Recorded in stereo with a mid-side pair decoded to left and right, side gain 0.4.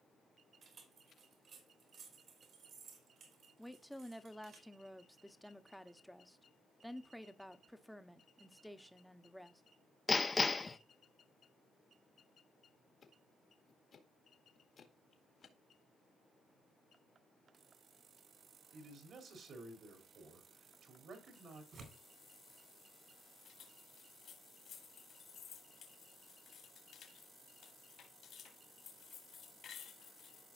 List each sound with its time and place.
0.6 s keys jangling: 60° right, 2.5 m; by 4.6 s 75° right, 4.5 m
3.6 s a woman speaking: straight ahead, 1.2 m
10.1 s hammering: 25° left, 1.0 m
13.0 s ticking: 55° left, 2.0 m
18.7 s a man speaking: 65° right, 3.5 m
21.7 s tearing paper: 65° right, 4 m
23.4 s keys jangling: 65° left, 3 m